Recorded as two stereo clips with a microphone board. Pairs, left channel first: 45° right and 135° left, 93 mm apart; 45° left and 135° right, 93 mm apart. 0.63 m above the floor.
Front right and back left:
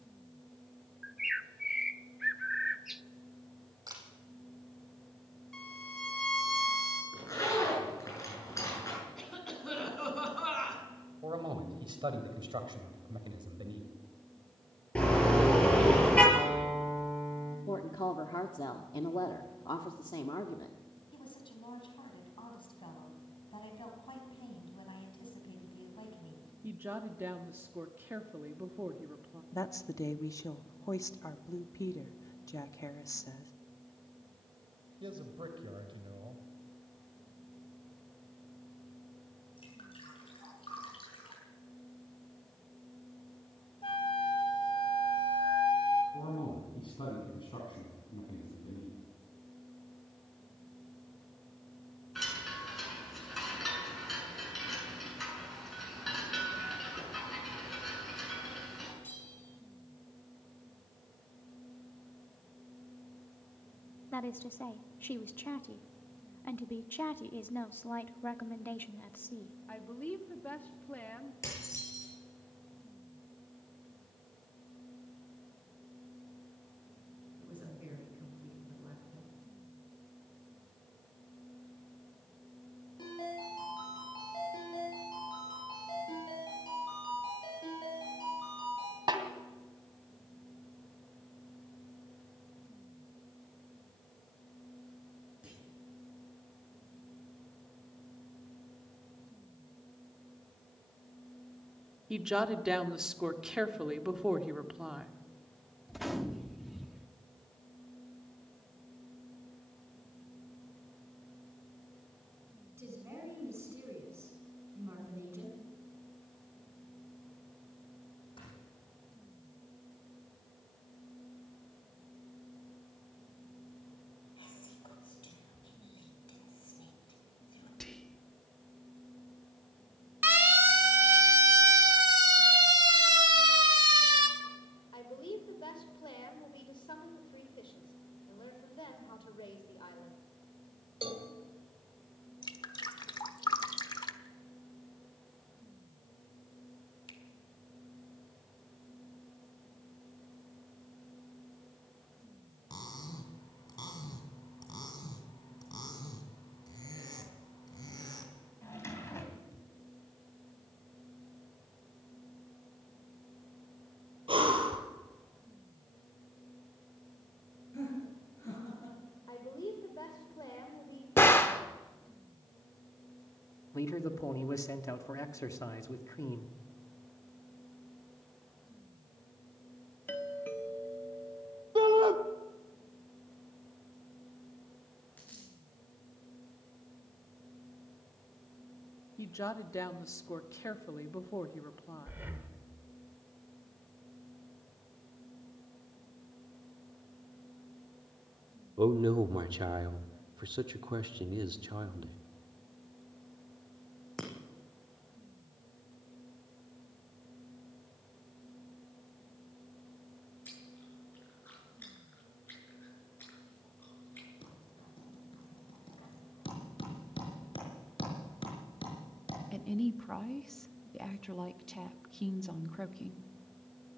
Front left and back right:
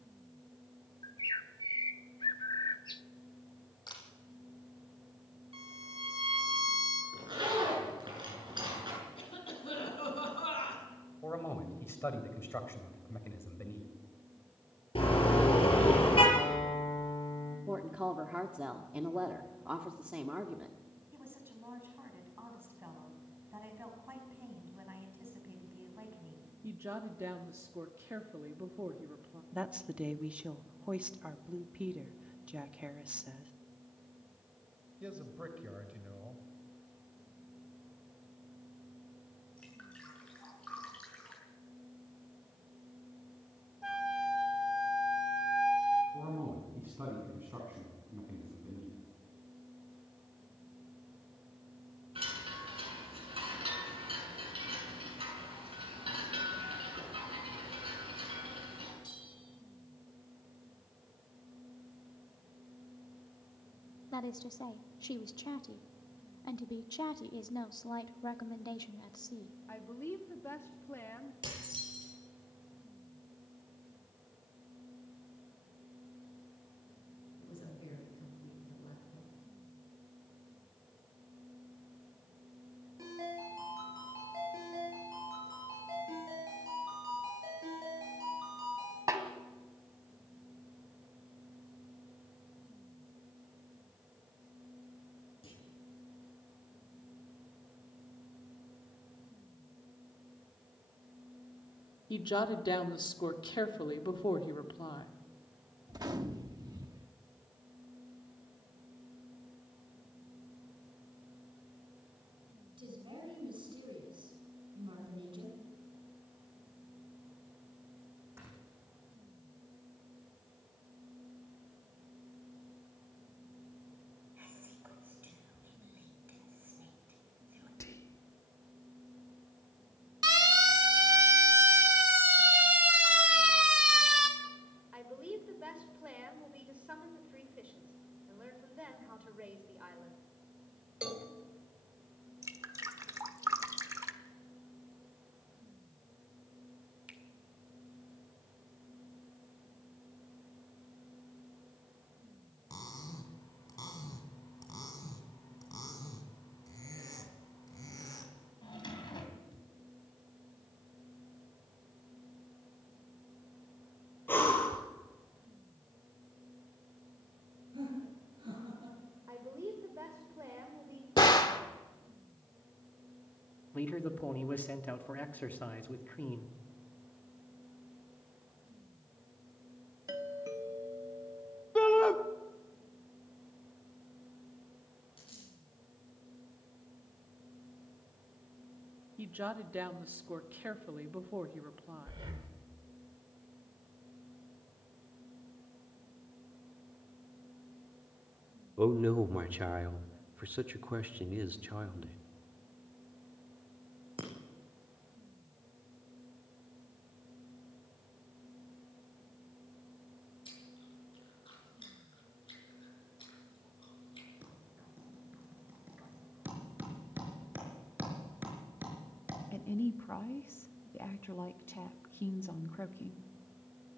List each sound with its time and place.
1.0 s a bird: 50° left, 0.5 m
3.9 s a camera shutter: 85° left, 4.5 m
5.5 s a violin: 130° right, 4 m
7.1 s a zipper: 100° right, 7.5 m
9.2 s a cough: 40° left, 7.5 m
11.2 s a man speaking: 105° left, 3.5 m
14.9 s a car horn: 30° left, 6 m
16.3 s a guitar: 60° left, 8 m
17.7 s a woman speaking: 60° right, 1.1 m
21.1 s a woman speaking: 70° right, 3.5 m
26.6 s a woman speaking: 175° right, 0.9 m
29.5 s a woman speaking: 65° right, 0.9 m
35.0 s a man speaking: 150° left, 3 m
39.6 s dripping: 30° right, 7 m
43.8 s a flute: 50° right, 4.5 m
46.1 s a man speaking: 70° right, 4.5 m
52.1 s a chime: 135° right, 7 m
59.0 s a bell: 20° left, 2 m
64.1 s a woman speaking: 15° left, 0.8 m
69.7 s a woman speaking: 10° left, 1.1 m
71.4 s dishes clattering: 105° right, 8.5 m
77.4 s a woman speaking: 65° left, 8 m
83.0 s a ringtone: 85° right, 8.5 m
89.1 s a snare drum: 175° left, 2.5 m
95.4 s a clunk: 55° left, 8 m
102.1 s a woman speaking: 50° left, 1.3 m
105.9 s a gunshot: 140° right, 1.0 m
112.8 s a woman speaking: 165° right, 7 m
118.4 s snoring: 70° right, 8 m
124.4 s whispering: 65° right, 3.5 m
127.8 s whispering: 35° left, 0.6 m
130.2 s a siren: 165° right, 2.5 m; by 134.3 s 140° left, 2.5 m
134.9 s a woman speaking: 60° right, 3 m
141.0 s a cowbell: 145° left, 3 m
142.4 s dripping: 80° right, 1.2 m
147.1 s a finger snap: 60° right, 2 m
152.7 s cutlery clinking: 5° right, 3 m
158.6 s a drawer: 15° left, 3 m
164.3 s breathing: 115° left, 2.5 m
167.7 s laughter: 105° right, 9.5 m
169.3 s a woman speaking: 80° right, 2 m
171.2 s a gunshot: 15° left, 1.5 m
173.7 s a man speaking: 15° right, 1.4 m
180.1 s a doorbell: 105° right, 1.6 m
181.8 s a shout: 120° left, 1.2 m
185.2 s a dropped coin: 25° left, 8.5 m
189.2 s a woman speaking: 75° right, 0.9 m
192.1 s breathing: 160° right, 1.6 m
198.8 s a man speaking: 155° left, 1.0 m
204.2 s breaking glass: 130° right, 3.5 m
210.4 s chewing: 20° left, 8.5 m
214.4 s typing on a keyboard: 65° right, 5.5 m
219.5 s a woman speaking: 35° left, 0.9 m